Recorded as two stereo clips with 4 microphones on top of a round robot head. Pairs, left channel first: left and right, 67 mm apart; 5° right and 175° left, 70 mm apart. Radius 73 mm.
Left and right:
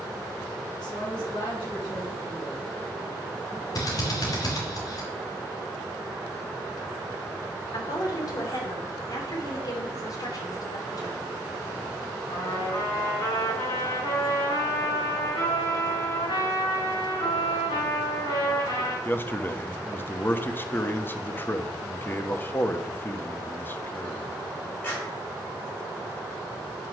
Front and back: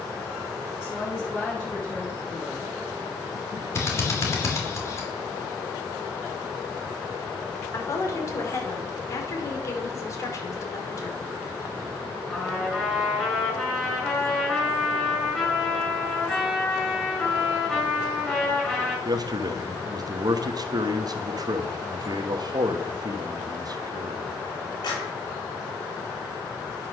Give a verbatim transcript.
So I was glad to return to work. I followed him to a headland after he had given us instructions to cut the job. Yesterday was the worst experience of the trip and gave a horrid feeling.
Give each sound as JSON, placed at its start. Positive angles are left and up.
{"t": 0.8, "sound": "a woman speaking", "azimuth_deg": 55, "distance_m": 6.0}
{"t": 3.8, "sound": "a drill", "azimuth_deg": 50, "distance_m": 2.5}
{"t": 7.7, "sound": "a woman speaking", "azimuth_deg": 45, "distance_m": 2.5}
{"t": 12.3, "sound": "a trumpet", "azimuth_deg": 80, "distance_m": 6.5}
{"t": 19.1, "sound": "a man speaking", "azimuth_deg": 150, "distance_m": 1.1}
{"t": 24.8, "sound": "a clap", "azimuth_deg": 25, "distance_m": 4.0}